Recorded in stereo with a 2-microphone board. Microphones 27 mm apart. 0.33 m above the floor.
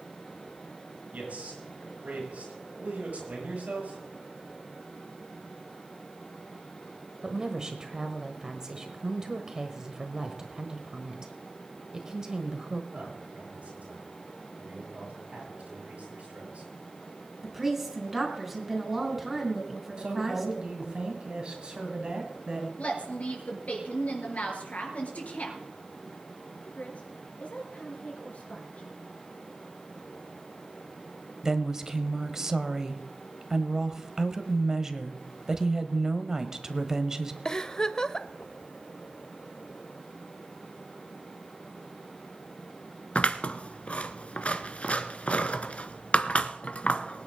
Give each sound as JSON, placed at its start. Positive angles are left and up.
{"t": 1.1, "sound": "a man speaking", "side_deg": -65, "distance_m": 7.5}
{"t": 7.2, "sound": "a woman speaking", "side_deg": -25, "distance_m": 1.2}
{"t": 12.9, "sound": "a man speaking", "side_deg": -60, "distance_m": 8.0}
{"t": 17.4, "sound": "a woman speaking", "side_deg": -10, "distance_m": 4.0}
{"t": 20.0, "sound": "a man speaking", "side_deg": -40, "distance_m": 2.5}
{"t": 22.8, "sound": "a woman speaking", "side_deg": 65, "distance_m": 5.0}
{"t": 26.6, "sound": "a woman speaking", "side_deg": 70, "distance_m": 5.5}
{"t": 31.4, "sound": "a woman speaking", "side_deg": -20, "distance_m": 1.2}
{"t": 37.5, "sound": "a giggle", "side_deg": 25, "distance_m": 0.6}
{"t": 43.1, "sound": "scissors", "side_deg": 55, "distance_m": 0.9}